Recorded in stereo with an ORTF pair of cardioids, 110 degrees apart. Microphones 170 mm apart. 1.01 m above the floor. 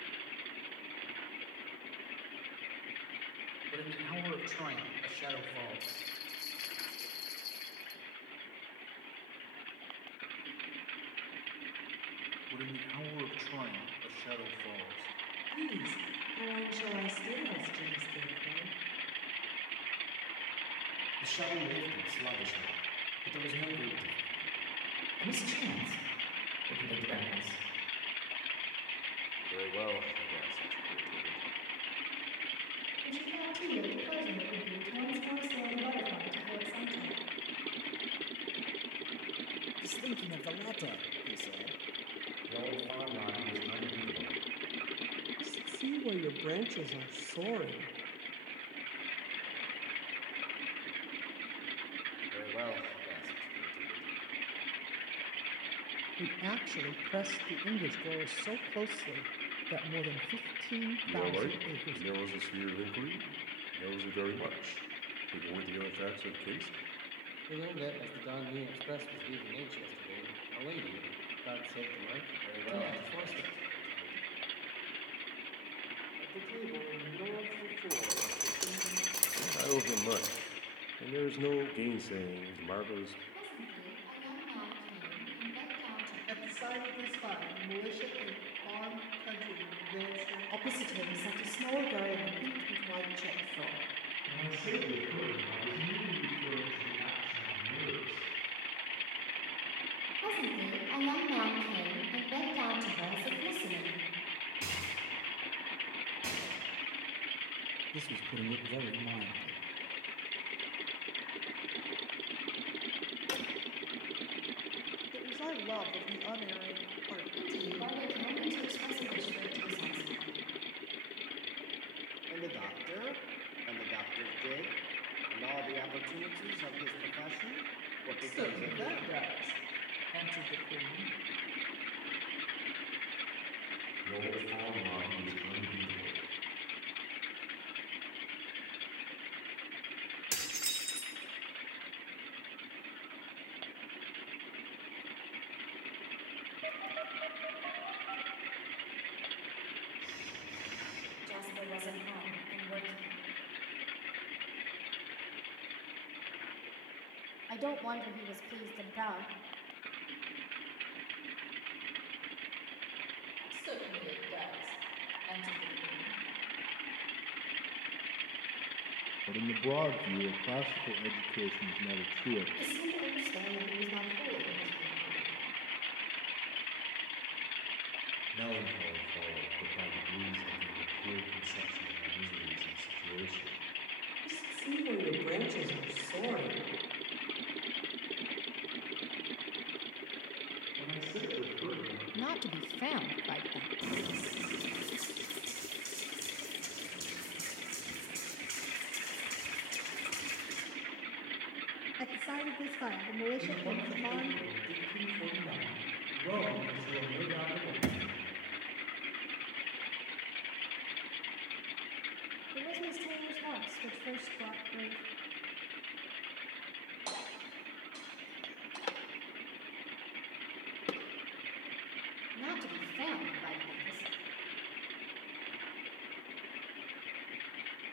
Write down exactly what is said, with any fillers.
But in the hour of triumph, a shadow falls. But in the hour of triumph, a shadow falls. Please, how long shall I stay, as James Gateway? The shadow lifted sluggishly, but there was no great difficulty. Miss Chance, repeated the Baroness. Very well, I guess it's pretty. Would you now too what a pleasure it would be to once more sail the Butterfly to Fort Sumter? He's thinking of the latter, he said. The old farm rock is unbeatable. See where your branches are soaring. Very well, yes. We actually pressed the English growers so closely that more than fifteen thousand right. acres... There was a sphere of inquiry. Knows it very much. To go into the other facts of the case. We learned that as the Don Lee Express was leaving H yesterday, a lady, God save the life, very well, at the force at the table, north for four. I owe him much, and there is no gainsaying his marvelous. Presently, a young man came and bent down to at the side of this fire, militia and armed countrymen advanced. Opposite him sat a small girl in a pink and white check frock. When I say the occurred, I was merely referring to the action of nerves. Presently, a young man came and bent down to her as if listening. This was putting it very mildly. It was our love of the unerring art. Indeed, while they came only to express a wish for it to be satisfied. And the doctor, and the doctor's gig, and all the opportunities of his profession, what becomes of that, guys? Answered the Queen. The old farm rock is unbeatable. Jasper was at home and working. I don't wonder he was pleased and proud. Certainly it does, answered the Queen. But in the broad view, a classical education is not a truth. I seem to understand that he was not wholly educated. Melancholy followed, but by degrees I gained a clear conception of the miseries and situation. Just see where your branches are soaring. When I said it was hurting, not to be found, cried Beth. At the side of this fire, the militia of eighteen forty-nine. Rome is still no doubt about it. It was Miss Taylor's house which first brought grief. Not to be found, cried Beth.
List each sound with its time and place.
3.7 s a man speaking: 25° right, 2 m
5.8 s a bell: 65° left, 0.8 m
12.5 s a man speaking: 40° right, 1.4 m
15.5 s a woman speaking: 30° right, 3 m
21.2 s a man speaking: 35° right, 3 m
25.2 s a man speaking: 60° right, 3.5 m
29.5 s a man speaking: 20° left, 1.1 m
33.0 s a woman speaking: 45° right, 5 m
39.8 s a man speaking: 35° left, 0.8 m
42.5 s a man speaking: 45° right, 4.5 m
45.4 s a woman speaking: 40° right, 0.8 m
52.3 s a man speaking: 15° right, 1.6 m
56.2 s a woman speaking: 25° right, 0.5 m
61.1 s a man speaking: 60° right, 0.9 m
67.5 s a man speaking: 35° right, 1.3 m
72.4 s a man speaking: 65° right, 6 m
76.2 s a man speaking: 40° right, 2.5 m
77.9 s dripping: 30° right, 1.9 m
79.4 s a man speaking: 35° left, 0.7 m
83.3 s a woman speaking: 55° right, 6.5 m
86.3 s a woman speaking: 65° right, 3.5 m
90.5 s a woman speaking: 60° right, 2 m
94.3 s a man speaking: 50° right, 6 m
100.2 s a woman speaking: 65° right, 3.5 m
104.6 s a rattle: 65° right, 5.5 m
107.9 s a man speaking: 65° right, 1.0 m
113.3 s a drawer: 45° left, 0.8 m
115.1 s a woman speaking: 5° left, 1.1 m
117.3 s a woman speaking: 60° right, 6.5 m
122.3 s a man speaking: 20° right, 1.5 m
128.2 s a woman speaking: 70° right, 1.1 m
134.0 s a man speaking: 55° right, 4.5 m
140.3 s dishes clattering: 65° right, 3 m
146.6 s a phone buzzing: 50° right, 3 m
151.3 s a woman speaking: 60° right, 4.5 m
157.5 s a woman speaking: 20° right, 1.4 m
163.5 s a woman speaking: 60° right, 5 m
169.3 s a man speaking: 5° left, 0.6 m
172.6 s a woman speaking: 65° right, 4 m
178.3 s a man speaking: 35° right, 4 m
184.2 s a woman speaking: 35° right, 3 m
190.8 s a man speaking: 45° right, 2.5 m
192.1 s a woman speaking: 50° left, 0.6 m
193.8 s running footsteps: 30° right, 3.5 m
202.0 s a woman speaking: 5° right, 1.0 m
203.4 s a man speaking: 55° right, 3 m
207.8 s a thud: 65° right, 0.9 m
212.5 s a woman speaking: 40° right, 1.1 m
217.1 s hammering: 45° right, 4.5 m
218.9 s a clap: 40° left, 0.8 m
222.3 s a woman speaking: 60° right, 3 m